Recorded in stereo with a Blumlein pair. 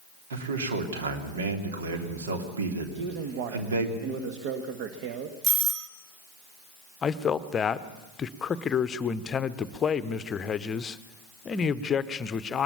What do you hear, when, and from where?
0.3 s a man speaking: 65° right, 3 m
3.0 s a man speaking: 40° right, 1.7 m
5.4 s a doorbell: 35° right, 1.2 m
7.0 s a man speaking: 20° left, 1.0 m